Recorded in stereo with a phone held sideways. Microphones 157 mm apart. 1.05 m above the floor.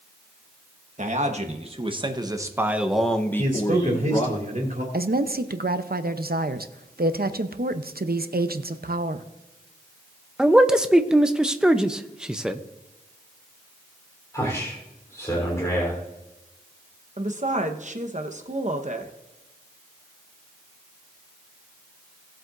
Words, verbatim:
Diogenes, who was sent as a spy long before you brought I didn't call. As men seek to gratify their desires, they attach importance to these agents of power. I want to speak to Mister Sturgis, she said. Hush, said Andrea. And besides, she is out at school all day.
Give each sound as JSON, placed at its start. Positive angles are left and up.
{"t": 1.0, "sound": "a man speaking", "side_deg": -50, "distance_m": 1.3}
{"t": 3.4, "sound": "a man speaking", "side_deg": -55, "distance_m": 3.0}
{"t": 4.9, "sound": "a woman speaking", "side_deg": -75, "distance_m": 0.7}
{"t": 10.4, "sound": "a man speaking", "side_deg": -5, "distance_m": 0.7}
{"t": 14.3, "sound": "a man speaking", "side_deg": 20, "distance_m": 3.5}
{"t": 17.2, "sound": "a woman speaking", "side_deg": -50, "distance_m": 1.0}